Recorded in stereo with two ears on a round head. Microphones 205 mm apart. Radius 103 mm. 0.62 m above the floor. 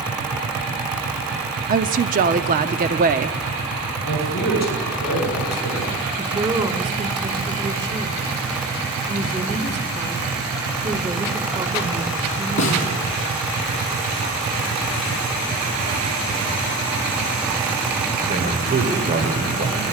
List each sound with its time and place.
1.7 s a woman speaking: 35° right (ahead or behind), 0.9 m
4.0 s a man speaking: 40° left (ahead or behind), 7 m
6.2 s a woman speaking: 20° right (ahead or behind), 2.5 m
12.6 s a snare drum: 30° left (ahead or behind), 4.5 m
18.3 s a man speaking: 35° right (ahead or behind), 2.5 m